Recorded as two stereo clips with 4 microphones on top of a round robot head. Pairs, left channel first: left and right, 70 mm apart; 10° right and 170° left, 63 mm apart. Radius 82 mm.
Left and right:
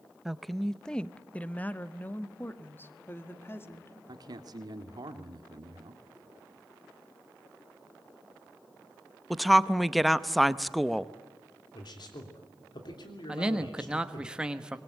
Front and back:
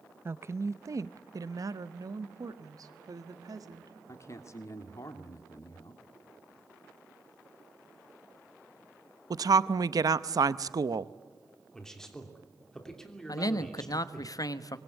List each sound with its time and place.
0.2 s a woman speaking: 170° right, 0.7 m; by 4.0 s 145° left, 2.5 m
4.1 s a man speaking: 55° right, 1.8 m
9.3 s a woman speaking: straight behind, 0.7 m
11.7 s a man speaking: 75° left, 3 m
13.3 s a man speaking: 15° right, 1.2 m